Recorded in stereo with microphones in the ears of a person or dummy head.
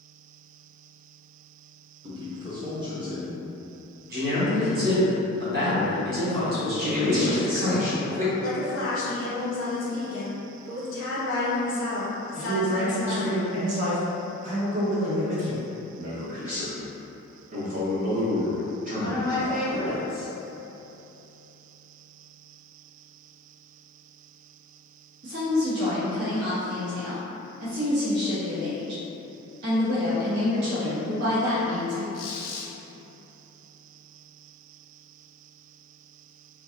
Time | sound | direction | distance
2.0 | a man speaking | 25° right (ahead or behind) | 0.8 m
4.1 | a man speaking | 50° right (ahead or behind) | 1.0 m
6.9 | a man speaking | 40° right (ahead or behind) | 1.1 m
8.4 | a woman speaking | 65° left (ahead or behind) | 1.1 m
12.3 | a man speaking | 45° right (ahead or behind) | 0.6 m
15.9 | a man speaking | 45° right (ahead or behind) | 0.6 m
19.0 | a woman speaking | 25° right (ahead or behind) | 0.9 m
25.2 | a woman speaking | 65° right (ahead or behind) | 0.9 m
32.1 | a squeak | 55° left (ahead or behind) | 0.9 m